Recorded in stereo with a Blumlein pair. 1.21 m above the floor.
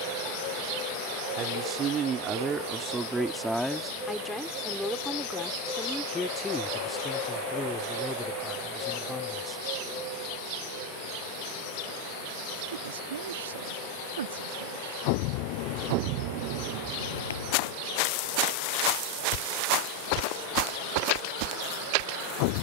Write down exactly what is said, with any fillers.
Have you seen any other of so great size? I drank and rolled upon the grass from you. Here too, the distinctive blue of the labor department is in abundance.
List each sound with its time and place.
1.4 s a man speaking: 35° right; by 3.9 s straight ahead
4.1 s a woman speaking: 5° right
6.1 s a man speaking: 10° left
12.7 s a woman speaking: 60° right
17.0 s footsteps: 65° left